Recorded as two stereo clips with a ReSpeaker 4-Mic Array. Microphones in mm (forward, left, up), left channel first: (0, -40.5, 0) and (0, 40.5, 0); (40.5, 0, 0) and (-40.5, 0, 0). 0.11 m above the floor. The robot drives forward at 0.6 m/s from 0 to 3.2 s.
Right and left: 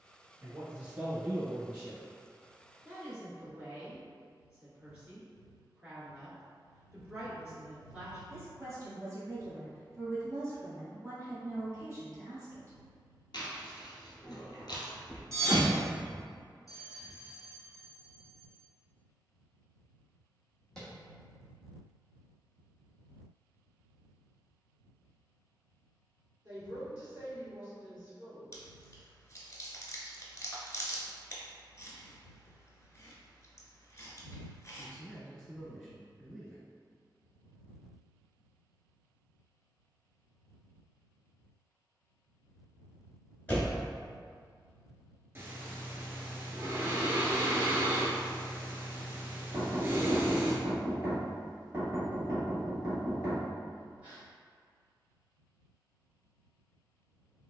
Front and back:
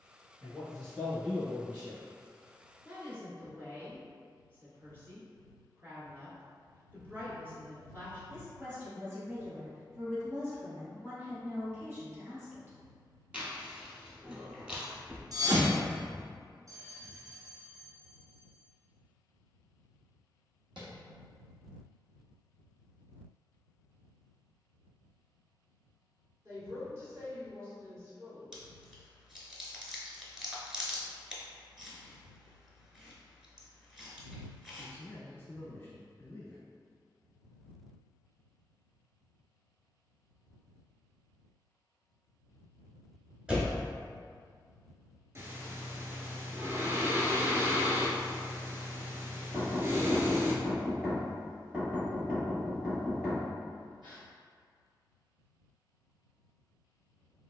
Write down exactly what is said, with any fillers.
And what does the spell do aboard the ship? That isn't the way, said Percy, crowding up. The brightness and then flashiness. This question was irregular, for with most women one had no occasion to ask it. They wrote to say he wasn't indisposed. It's Ned, it's the relation. You're leaving.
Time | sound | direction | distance
0.4 | a man speaking | 40° left | 1.3 m
2.9 | a woman speaking | 140° left | 1.2 m
8.3 | a woman speaking | 125° left | 1.9 m
13.3 | chewing | 105° right | 0.9 m
15.3 | a thud | 140° left | 0.7 m
16.7 | a bell | 135° right | 0.8 m
20.8 | tapping | 170° right | 1.1 m
26.4 | a woman speaking | 150° left | 1.9 m
28.5 | chewing | 100° right | 0.7 m
34.8 | a man speaking | 10° left | 1.2 m
43.5 | a door slam | 120° right | 0.8 m
45.4 | breathing | 140° left | 0.6 m
49.5 | knocking | 135° left | 1.8 m
54.0 | a gasp | 165° left | 1.8 m